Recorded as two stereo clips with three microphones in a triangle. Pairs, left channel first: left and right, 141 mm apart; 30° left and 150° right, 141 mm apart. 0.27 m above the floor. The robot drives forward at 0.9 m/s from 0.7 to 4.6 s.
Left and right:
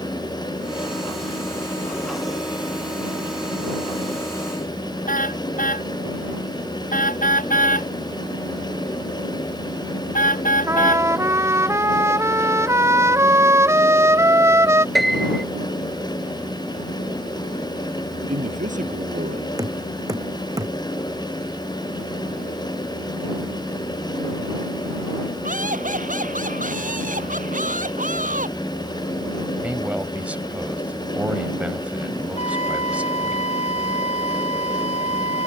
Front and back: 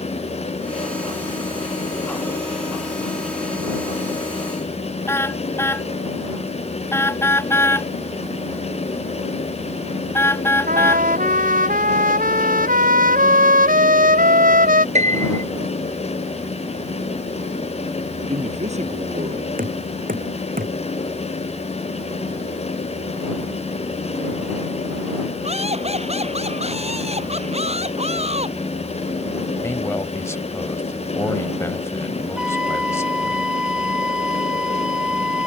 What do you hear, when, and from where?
5.1 s a car horn: 105° left
10.7 s a trumpet: 160° right
14.9 s a piano: straight behind
18.3 s a man speaking: 115° right
19.6 s knocking: 155° right
25.4 s laughter: 110° right
29.6 s a man speaking: 20° right
32.4 s a flute: 125° left